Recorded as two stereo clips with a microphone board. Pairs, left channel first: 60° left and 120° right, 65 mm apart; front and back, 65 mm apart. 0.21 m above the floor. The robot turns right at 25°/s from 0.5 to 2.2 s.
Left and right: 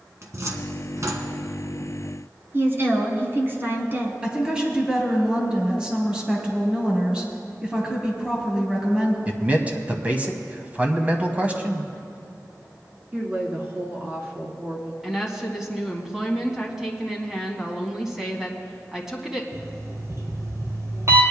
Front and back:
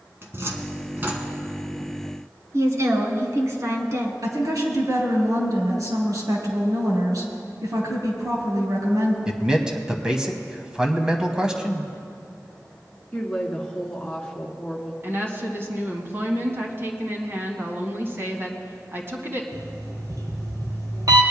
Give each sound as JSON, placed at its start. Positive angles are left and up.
{"t": 0.2, "sound": "a cupboard door", "azimuth_deg": -140, "distance_m": 1.3}
{"t": 2.5, "sound": "a woman speaking", "azimuth_deg": -165, "distance_m": 1.8}
{"t": 4.2, "sound": "a woman speaking", "azimuth_deg": 170, "distance_m": 3.0}
{"t": 9.2, "sound": "a man speaking", "azimuth_deg": -120, "distance_m": 1.0}
{"t": 13.1, "sound": "a woman speaking", "azimuth_deg": -70, "distance_m": 2.0}
{"t": 15.0, "sound": "a woman speaking", "azimuth_deg": 165, "distance_m": 1.8}
{"t": 19.5, "sound": "an alarm clock", "azimuth_deg": -160, "distance_m": 2.0}